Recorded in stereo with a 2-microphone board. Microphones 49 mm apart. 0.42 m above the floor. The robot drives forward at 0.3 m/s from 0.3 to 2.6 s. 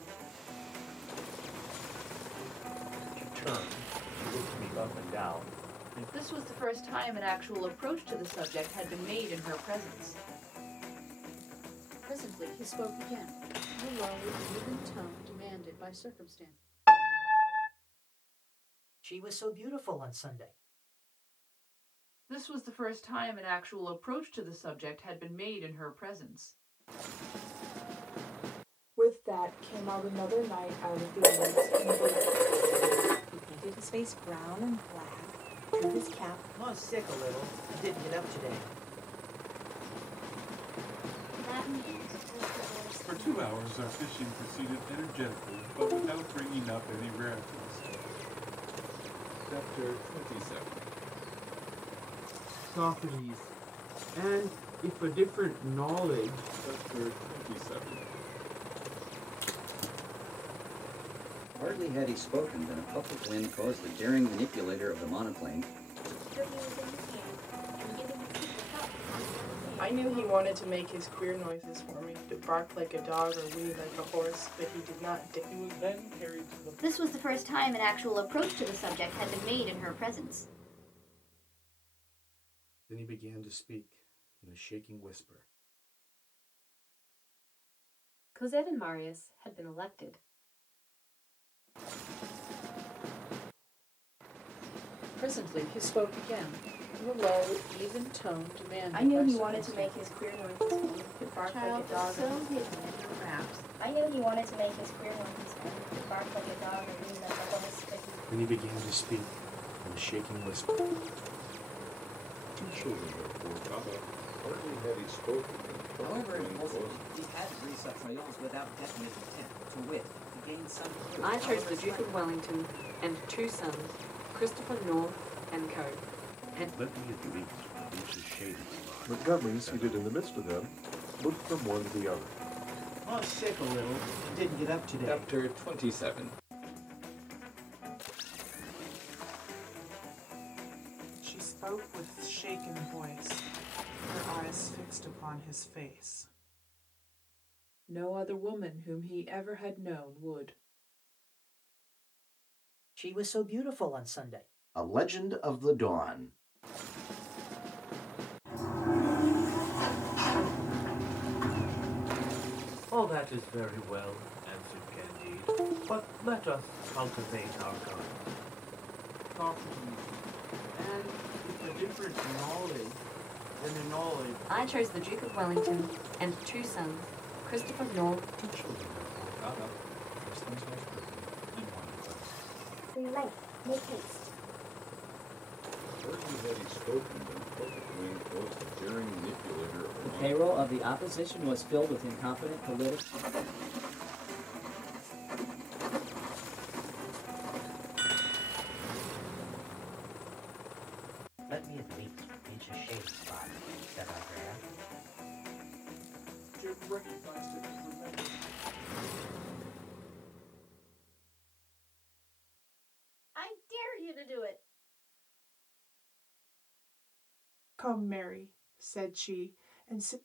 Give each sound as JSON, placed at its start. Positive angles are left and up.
{"t": 3.2, "sound": "a man speaking", "side_deg": 10, "distance_m": 1.5}
{"t": 6.1, "sound": "a woman speaking", "side_deg": -25, "distance_m": 0.9}
{"t": 12.1, "sound": "a woman speaking", "side_deg": 0, "distance_m": 1.0}
{"t": 16.9, "sound": "a piano", "side_deg": 35, "distance_m": 0.9}
{"t": 19.0, "sound": "a man speaking", "side_deg": -15, "distance_m": 1.1}
{"t": 22.3, "sound": "a woman speaking", "side_deg": 25, "distance_m": 2.0}
{"t": 29.0, "sound": "a woman speaking", "side_deg": -15, "distance_m": 1.6}
{"t": 31.2, "sound": "dishes clattering", "side_deg": 35, "distance_m": 0.8}
{"t": 33.3, "sound": "a woman speaking", "side_deg": 0, "distance_m": 0.8}
{"t": 36.6, "sound": "a man speaking", "side_deg": -25, "distance_m": 1.1}
{"t": 41.4, "sound": "a woman speaking", "side_deg": 20, "distance_m": 1.1}
{"t": 43.1, "sound": "a man speaking", "side_deg": 25, "distance_m": 0.8}
{"t": 49.5, "sound": "a man speaking", "side_deg": -20, "distance_m": 1.3}
{"t": 52.8, "sound": "a man speaking", "side_deg": -20, "distance_m": 1.1}
{"t": 56.6, "sound": "a man speaking", "side_deg": 0, "distance_m": 1.0}
{"t": 59.4, "sound": "a crack", "side_deg": 60, "distance_m": 0.6}
{"t": 61.6, "sound": "a man speaking", "side_deg": -5, "distance_m": 1.1}
{"t": 66.2, "sound": "a woman speaking", "side_deg": 25, "distance_m": 1.2}
{"t": 69.8, "sound": "a woman speaking", "side_deg": -15, "distance_m": 1.0}
{"t": 75.5, "sound": "a man speaking", "side_deg": 10, "distance_m": 1.5}
{"t": 76.8, "sound": "a woman speaking", "side_deg": 35, "distance_m": 0.9}
{"t": 82.9, "sound": "a man speaking", "side_deg": 20, "distance_m": 1.2}
{"t": 88.3, "sound": "a woman speaking", "side_deg": 45, "distance_m": 1.3}
{"t": 95.2, "sound": "a woman speaking", "side_deg": 20, "distance_m": 1.6}
{"t": 98.9, "sound": "a woman speaking", "side_deg": -5, "distance_m": 1.3}
{"t": 101.4, "sound": "a woman speaking", "side_deg": -20, "distance_m": 1.0}
{"t": 103.8, "sound": "a woman speaking", "side_deg": 35, "distance_m": 2.0}
{"t": 108.3, "sound": "a man speaking", "side_deg": -15, "distance_m": 1.0}
{"t": 112.6, "sound": "a man speaking", "side_deg": -10, "distance_m": 1.0}
{"t": 114.4, "sound": "a man speaking", "side_deg": 20, "distance_m": 0.9}
{"t": 116.0, "sound": "a man speaking", "side_deg": 50, "distance_m": 1.2}
{"t": 121.2, "sound": "a woman speaking", "side_deg": -15, "distance_m": 0.8}
{"t": 126.8, "sound": "a man speaking", "side_deg": -5, "distance_m": 1.0}
{"t": 129.1, "sound": "a man speaking", "side_deg": 10, "distance_m": 0.8}
{"t": 133.0, "sound": "a man speaking", "side_deg": -20, "distance_m": 1.3}
{"t": 135.1, "sound": "a man speaking", "side_deg": 20, "distance_m": 0.8}
{"t": 141.2, "sound": "a woman speaking", "side_deg": -30, "distance_m": 0.8}
{"t": 147.9, "sound": "a woman speaking", "side_deg": 0, "distance_m": 1.0}
{"t": 153.0, "sound": "a man speaking", "side_deg": 10, "distance_m": 0.8}
{"t": 154.8, "sound": "a man speaking", "side_deg": 20, "distance_m": 0.8}
{"t": 158.4, "sound": "a sliding door", "side_deg": 55, "distance_m": 1.6}
{"t": 162.9, "sound": "a man speaking", "side_deg": 30, "distance_m": 1.4}
{"t": 169.4, "sound": "a man speaking", "side_deg": 20, "distance_m": 1.8}
{"t": 174.5, "sound": "a woman speaking", "side_deg": -15, "distance_m": 0.9}
{"t": 178.4, "sound": "a man speaking", "side_deg": -5, "distance_m": 1.8}
{"t": 182.9, "sound": "a woman speaking", "side_deg": 45, "distance_m": 1.3}
{"t": 186.0, "sound": "a man speaking", "side_deg": -30, "distance_m": 1.3}
{"t": 190.0, "sound": "a man speaking", "side_deg": 5, "distance_m": 1.0}
{"t": 193.1, "sound": "writing", "side_deg": 10, "distance_m": 0.8}
{"t": 198.0, "sound": "a chime", "side_deg": -25, "distance_m": 0.6}
{"t": 201.5, "sound": "a man speaking", "side_deg": 35, "distance_m": 1.9}
{"t": 206.6, "sound": "a woman speaking", "side_deg": 50, "distance_m": 1.4}
{"t": 213.3, "sound": "a woman speaking", "side_deg": 40, "distance_m": 0.9}
{"t": 217.8, "sound": "a woman speaking", "side_deg": -30, "distance_m": 1.0}